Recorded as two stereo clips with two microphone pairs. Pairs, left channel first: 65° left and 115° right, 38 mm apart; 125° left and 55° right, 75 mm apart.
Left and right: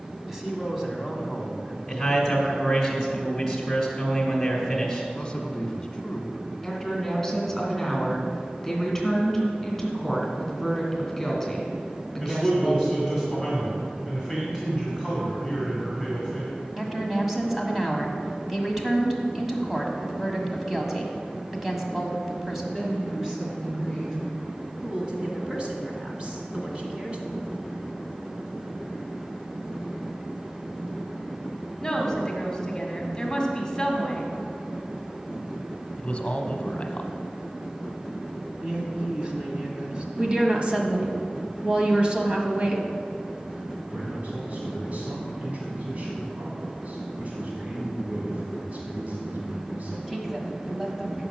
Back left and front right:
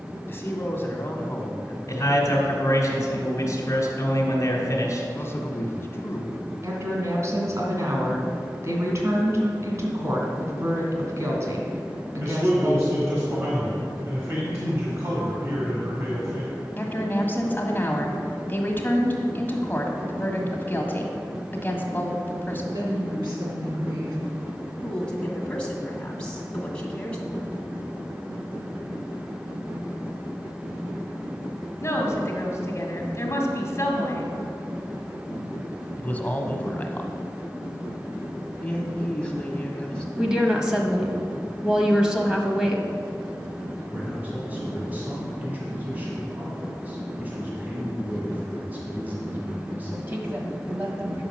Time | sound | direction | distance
0.3 | a man speaking | 170° left | 1.7 m
1.9 | a man speaking | 155° left | 2.0 m
5.1 | a man speaking | 125° left | 1.2 m
6.6 | a woman speaking | 20° right | 2.5 m
12.2 | a man speaking | 40° right | 2 m
16.8 | a woman speaking | 165° left | 1.4 m
22.7 | a woman speaking | 45° right | 3.5 m
24.8 | a woman speaking | 160° right | 1.8 m
31.8 | a woman speaking | 130° left | 1.7 m
36.0 | a man speaking | 75° left | 1.1 m
38.6 | a woman speaking | 160° right | 1.6 m
40.2 | a woman speaking | 125° right | 1.0 m
43.9 | a man speaking | 105° right | 1.6 m
50.1 | a man speaking | 50° right | 1.5 m